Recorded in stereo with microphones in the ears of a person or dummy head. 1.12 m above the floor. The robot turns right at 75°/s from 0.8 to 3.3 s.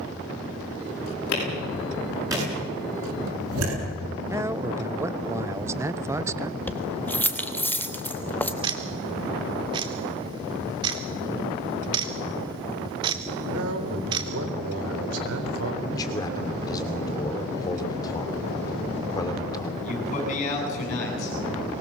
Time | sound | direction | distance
1.3 | a clap | 60° left (ahead or behind) | 9.5 m
4.3 | a man speaking | 10° right (ahead or behind) | 0.5 m
6.7 | keys jangling | 10° left (ahead or behind) | 0.9 m
8.6 | ticking | 25° right (ahead or behind) | 1.1 m
13.5 | a man speaking | 85° right | 3.5 m
15.8 | a man speaking | 25° left (ahead or behind) | 3 m
19.8 | a man speaking | 45° left (ahead or behind) | 9 m